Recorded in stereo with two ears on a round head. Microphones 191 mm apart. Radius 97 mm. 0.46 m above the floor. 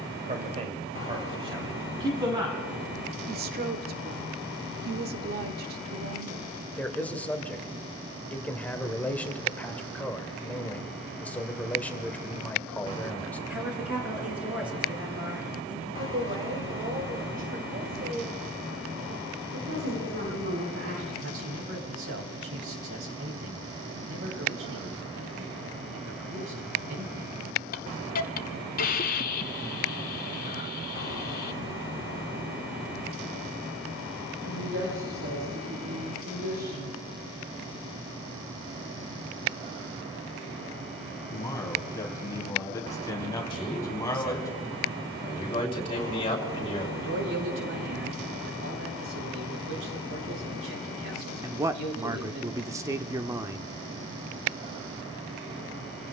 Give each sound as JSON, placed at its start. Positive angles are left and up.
{"t": 0.3, "sound": "a man speaking", "side_deg": -35, "distance_m": 1.6}
{"t": 3.3, "sound": "a woman speaking", "side_deg": -45, "distance_m": 1.2}
{"t": 6.8, "sound": "a man speaking", "side_deg": 5, "distance_m": 1.5}
{"t": 13.5, "sound": "a woman speaking", "side_deg": -5, "distance_m": 5.5}
{"t": 16.0, "sound": "a woman speaking", "side_deg": -45, "distance_m": 2.5}
{"t": 19.5, "sound": "a woman speaking", "side_deg": -55, "distance_m": 10.0}
{"t": 21.1, "sound": "a man speaking", "side_deg": -60, "distance_m": 3.5}
{"t": 27.7, "sound": "a hiss", "side_deg": 40, "distance_m": 0.9}
{"t": 34.4, "sound": "a woman speaking", "side_deg": -50, "distance_m": 8.5}
{"t": 41.3, "sound": "a man speaking", "side_deg": 15, "distance_m": 3.0}
{"t": 43.5, "sound": "a man speaking", "side_deg": 25, "distance_m": 5.0}
{"t": 47.0, "sound": "a man speaking", "side_deg": -60, "distance_m": 7.5}
{"t": 51.4, "sound": "a man speaking", "side_deg": -15, "distance_m": 0.7}